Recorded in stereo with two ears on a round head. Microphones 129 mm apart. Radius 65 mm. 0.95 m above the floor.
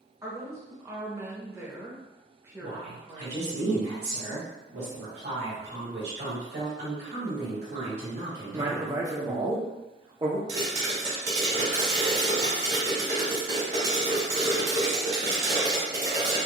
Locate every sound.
0.2 s a woman speaking: 20° right (ahead or behind), 1.0 m
2.6 s a woman speaking: 80° right, 2.0 m
8.5 s a man speaking: 25° right (ahead or behind), 0.8 m
10.5 s a pop: 65° right (ahead or behind), 1.8 m